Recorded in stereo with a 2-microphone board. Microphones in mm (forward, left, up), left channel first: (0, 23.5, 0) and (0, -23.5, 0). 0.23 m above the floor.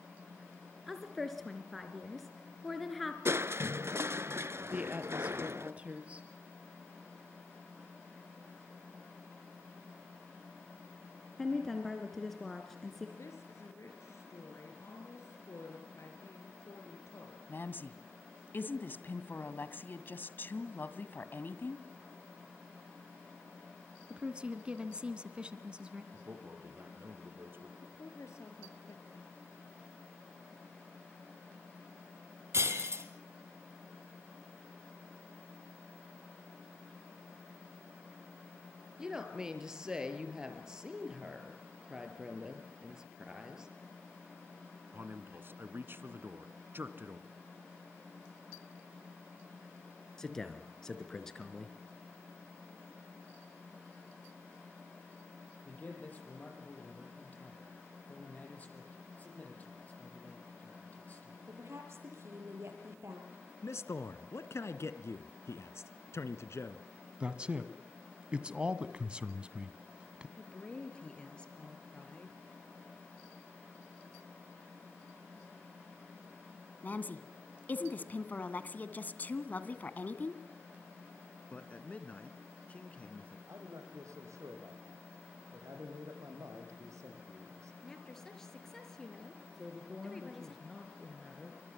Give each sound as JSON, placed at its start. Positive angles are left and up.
{"t": 0.9, "sound": "a woman speaking", "side_deg": 5, "distance_m": 2.5}
{"t": 3.2, "sound": "crushing", "side_deg": -55, "distance_m": 0.6}
{"t": 4.7, "sound": "a woman speaking", "side_deg": -25, "distance_m": 4.5}
{"t": 11.4, "sound": "a woman speaking", "side_deg": 5, "distance_m": 3.0}
{"t": 13.2, "sound": "a woman speaking", "side_deg": 70, "distance_m": 4.5}
{"t": 17.5, "sound": "a woman speaking", "side_deg": 40, "distance_m": 2.0}
{"t": 24.1, "sound": "a woman speaking", "side_deg": -20, "distance_m": 2.0}
{"t": 26.1, "sound": "a man speaking", "side_deg": -45, "distance_m": 7.0}
{"t": 27.8, "sound": "a woman speaking", "side_deg": 70, "distance_m": 4.0}
{"t": 32.5, "sound": "breaking glass", "side_deg": -60, "distance_m": 3.5}
{"t": 39.0, "sound": "a woman speaking", "side_deg": -10, "distance_m": 5.0}
{"t": 44.9, "sound": "a man speaking", "side_deg": -45, "distance_m": 2.5}
{"t": 50.2, "sound": "a man speaking", "side_deg": 15, "distance_m": 3.5}
{"t": 55.6, "sound": "a man speaking", "side_deg": 35, "distance_m": 9.0}
{"t": 61.5, "sound": "a woman speaking", "side_deg": -60, "distance_m": 8.0}
{"t": 63.6, "sound": "a man speaking", "side_deg": 65, "distance_m": 2.0}
{"t": 67.2, "sound": "a man speaking", "side_deg": -20, "distance_m": 1.8}
{"t": 70.4, "sound": "a woman speaking", "side_deg": 20, "distance_m": 4.0}
{"t": 76.8, "sound": "a woman speaking", "side_deg": 35, "distance_m": 2.0}
{"t": 81.5, "sound": "a man speaking", "side_deg": 30, "distance_m": 2.0}
{"t": 83.5, "sound": "a man speaking", "side_deg": -80, "distance_m": 7.5}
{"t": 87.8, "sound": "a woman speaking", "side_deg": 5, "distance_m": 5.0}
{"t": 89.5, "sound": "a man speaking", "side_deg": 0, "distance_m": 3.5}